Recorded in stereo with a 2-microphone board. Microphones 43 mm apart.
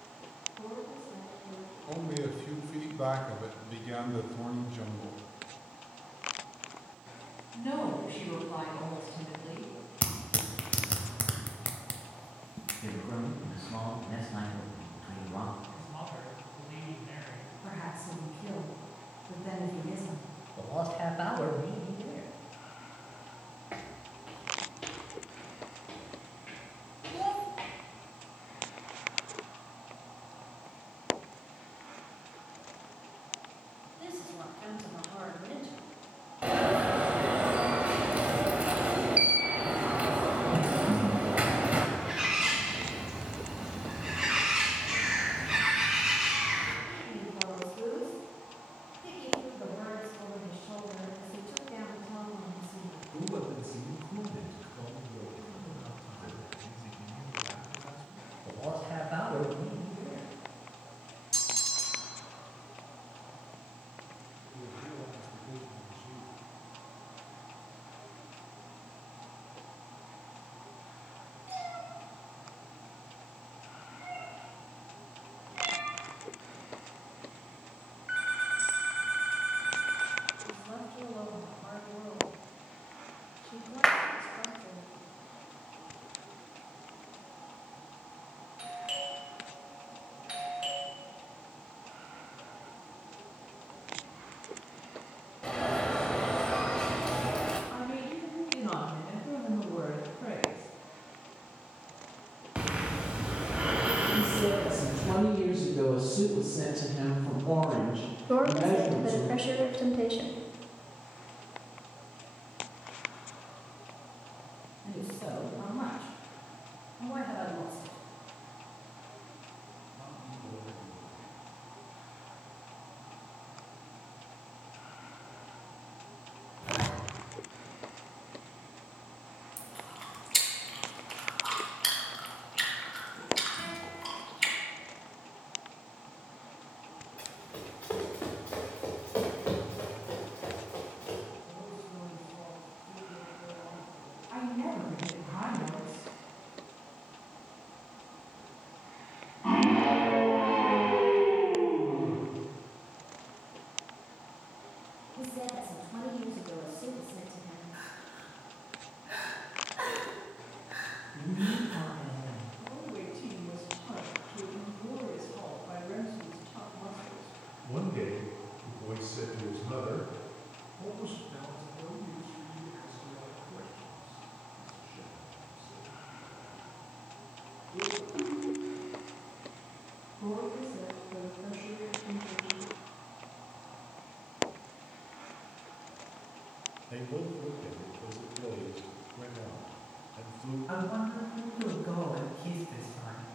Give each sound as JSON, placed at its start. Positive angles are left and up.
{"t": 0.6, "sound": "a woman speaking", "side_deg": 65, "distance_m": 3.0}
{"t": 1.9, "sound": "a man speaking", "side_deg": -10, "distance_m": 1.0}
{"t": 7.5, "sound": "a woman speaking", "side_deg": 60, "distance_m": 2.0}
{"t": 10.0, "sound": "tearing paper", "side_deg": 40, "distance_m": 0.7}
{"t": 12.8, "sound": "a man speaking", "side_deg": 35, "distance_m": 1.5}
{"t": 15.7, "sound": "a woman speaking", "side_deg": 15, "distance_m": 2.0}
{"t": 17.6, "sound": "a woman speaking", "side_deg": 65, "distance_m": 3.0}
{"t": 20.6, "sound": "a man speaking", "side_deg": 25, "distance_m": 1.2}
{"t": 23.7, "sound": "footsteps", "side_deg": -50, "distance_m": 1.2}
{"t": 27.1, "sound": "a child speaking", "side_deg": -10, "distance_m": 0.8}
{"t": 34.0, "sound": "a woman speaking", "side_deg": -30, "distance_m": 1.5}
{"t": 36.4, "sound": "an alarm", "side_deg": -35, "distance_m": 0.9}
{"t": 40.9, "sound": "a bird", "side_deg": -15, "distance_m": 1.2}
{"t": 46.9, "sound": "a woman speaking", "side_deg": 40, "distance_m": 1.4}
{"t": 53.1, "sound": "a man speaking", "side_deg": -70, "distance_m": 2.5}
{"t": 55.3, "sound": "a man speaking", "side_deg": 0, "distance_m": 1.2}
{"t": 58.5, "sound": "a man speaking", "side_deg": -35, "distance_m": 1.2}
{"t": 61.3, "sound": "a bell", "side_deg": 10, "distance_m": 0.9}
{"t": 64.5, "sound": "a man speaking", "side_deg": 5, "distance_m": 1.3}
{"t": 71.5, "sound": "a cat meowing", "side_deg": -75, "distance_m": 2.5}
{"t": 78.1, "sound": "a phone ringing", "side_deg": -25, "distance_m": 1.1}
{"t": 80.5, "sound": "a woman speaking", "side_deg": 30, "distance_m": 1.5}
{"t": 83.8, "sound": "a clap", "side_deg": 10, "distance_m": 0.8}
{"t": 88.6, "sound": "a doorbell", "side_deg": -25, "distance_m": 1.6}
{"t": 95.4, "sound": "an alarm", "side_deg": 20, "distance_m": 0.9}
{"t": 97.7, "sound": "a woman speaking", "side_deg": 30, "distance_m": 2.5}
{"t": 102.5, "sound": "breathing", "side_deg": -30, "distance_m": 1.6}
{"t": 104.1, "sound": "a woman speaking", "side_deg": -10, "distance_m": 2.0}
{"t": 108.3, "sound": "a woman speaking", "side_deg": -20, "distance_m": 1.0}
{"t": 114.8, "sound": "a man speaking", "side_deg": 40, "distance_m": 2.5}
{"t": 120.0, "sound": "a man speaking", "side_deg": -15, "distance_m": 1.3}
{"t": 126.6, "sound": "a zipper", "side_deg": 55, "distance_m": 0.7}
{"t": 129.6, "sound": "chewing", "side_deg": 5, "distance_m": 1.8}
{"t": 133.6, "sound": "a guitar", "side_deg": 50, "distance_m": 3.0}
{"t": 137.2, "sound": "running footsteps", "side_deg": 40, "distance_m": 2.5}
{"t": 141.4, "sound": "a man speaking", "side_deg": 55, "distance_m": 2.5}
{"t": 144.3, "sound": "a woman speaking", "side_deg": -60, "distance_m": 1.9}
{"t": 149.4, "sound": "a scream", "side_deg": 30, "distance_m": 2.0}
{"t": 155.2, "sound": "a woman speaking", "side_deg": -55, "distance_m": 3.5}
{"t": 157.7, "sound": "crying", "side_deg": -50, "distance_m": 2.5}
{"t": 161.1, "sound": "a woman speaking", "side_deg": 70, "distance_m": 3.5}
{"t": 162.6, "sound": "a woman speaking", "side_deg": 20, "distance_m": 2.0}
{"t": 167.7, "sound": "a man speaking", "side_deg": -60, "distance_m": 3.0}
{"t": 171.3, "sound": "a man speaking", "side_deg": -55, "distance_m": 3.0}
{"t": 178.1, "sound": "a ringtone", "side_deg": -35, "distance_m": 1.1}
{"t": 180.2, "sound": "a woman speaking", "side_deg": -55, "distance_m": 1.6}
{"t": 186.9, "sound": "a man speaking", "side_deg": -10, "distance_m": 1.0}
{"t": 190.7, "sound": "a man speaking", "side_deg": 50, "distance_m": 1.7}